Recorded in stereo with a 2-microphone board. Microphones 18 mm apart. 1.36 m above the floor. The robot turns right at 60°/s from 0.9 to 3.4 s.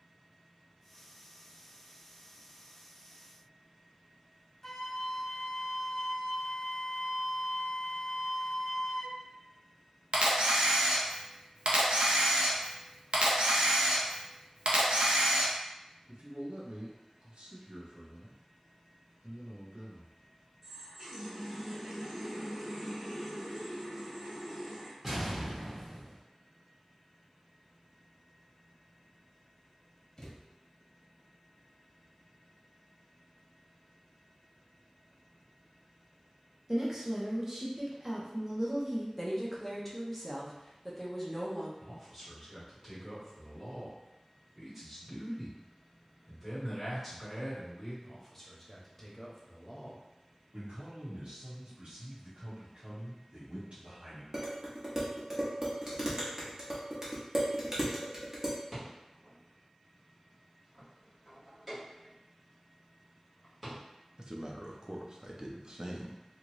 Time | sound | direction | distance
4.6 | a flute | 20° left (ahead or behind) | 0.5 m
10.1 | a camera shutter | 80° right | 0.7 m
16.1 | a man speaking | 80° right | 0.8 m
20.6 | a running tap | 15° right (ahead or behind) | 1.0 m
25.0 | an explosion | 15° right (ahead or behind) | 1.0 m
30.2 | a thud | 35° left (ahead or behind) | 0.8 m
36.7 | a woman speaking | 30° right (ahead or behind) | 0.8 m
39.2 | a woman speaking | 10° left (ahead or behind) | 0.8 m
41.8 | a man speaking | 15° right (ahead or behind) | 1.6 m
48.0 | a man speaking | 10° left (ahead or behind) | 0.9 m
50.5 | a man speaking | 85° right | 1.5 m
54.3 | dishes clattering | 30° right (ahead or behind) | 0.8 m
58.7 | a rattle | 10° right (ahead or behind) | 1.4 m
64.2 | a man speaking | 40° right (ahead or behind) | 0.5 m